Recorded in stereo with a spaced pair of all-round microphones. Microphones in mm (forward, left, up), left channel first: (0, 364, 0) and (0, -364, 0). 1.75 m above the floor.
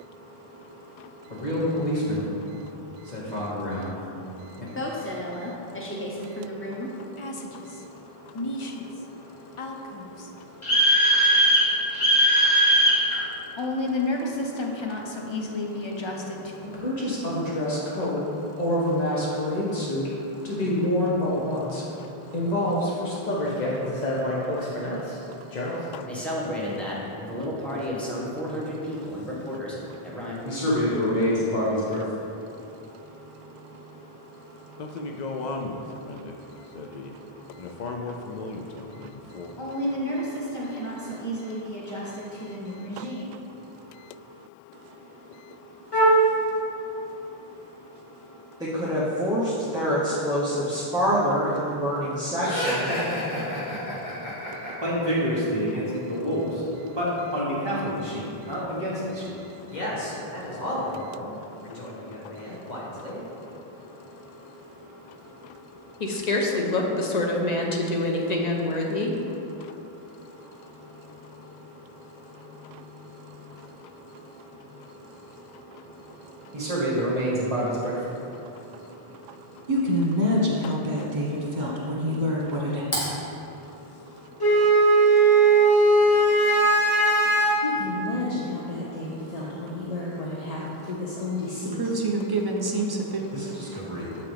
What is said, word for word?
A real policeman, said Father Brown. Go, said Ella, as she hastened from the room. Passages, niches, alcoves. Only the nervous system cannot so easily be adjusted to purchase a dress coat or a masquerade suit to be worn all once involves for Silverfield instead of like books for notes. Journals. They celebrated that with a little party of some four hundred people and reporters at Ryan. We surveyed the remains of Bobby's birth. Something to go on with, I think, said he, in a far more familiar tone than before. Only the nervous system cannot so easily be adjusted to the new regime. They could have forced their explosives farther in the burning section. Fight vigorously against the wolves, but on behalf of the sheep, not against the sheep. Yes, that is all. Rejoined the young man quietly. He scarcely looked the sort of man to do anything unworthy. He surveyed the remains of Bobby's birth. You can imagine how bad David felt when he learned what had happened. Seems sufficient. This discovery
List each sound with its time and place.
1.3 s a man speaking: 65° left (ahead or behind), 1.8 m
4.8 s a woman speaking: 20° left (ahead or behind), 0.6 m
7.2 s a woman speaking: 45° left (ahead or behind), 0.7 m
10.6 s a scream: 65° left (ahead or behind), 1.7 m
13.6 s a woman speaking: 40° left (ahead or behind), 0.8 m
16.6 s a woman speaking: 60° left (ahead or behind), 1.4 m
23.3 s a man speaking: 70° left (ahead or behind), 0.9 m
26.1 s a man speaking: centre (ahead or behind), 1.4 m
30.4 s a man speaking: 80° left, 1.5 m
34.8 s a man speaking: 65° left (ahead or behind), 0.6 m
39.6 s a woman speaking: 40° left (ahead or behind), 2 m
45.9 s a flute: 30° left (ahead or behind), 1.3 m
48.6 s a woman speaking: 5° right (ahead or behind), 0.9 m
52.4 s laughter: 80° left, 1.8 m
54.8 s a man speaking: 35° right (ahead or behind), 1.6 m
59.7 s a man speaking: 70° left (ahead or behind), 1.6 m
66.0 s a woman speaking: 60° left (ahead or behind), 0.9 m
76.5 s a man speaking: 50° right (ahead or behind), 1.9 m
79.7 s a woman speaking: 80° right, 1.3 m
82.9 s typing on a keyboard: 40° left (ahead or behind), 1.8 m
84.4 s a flute: 30° left (ahead or behind), 0.9 m
87.6 s a woman speaking: 55° left (ahead or behind), 0.8 m
91.7 s a woman speaking: 35° right (ahead or behind), 0.6 m
93.3 s a man speaking: 40° right (ahead or behind), 1.8 m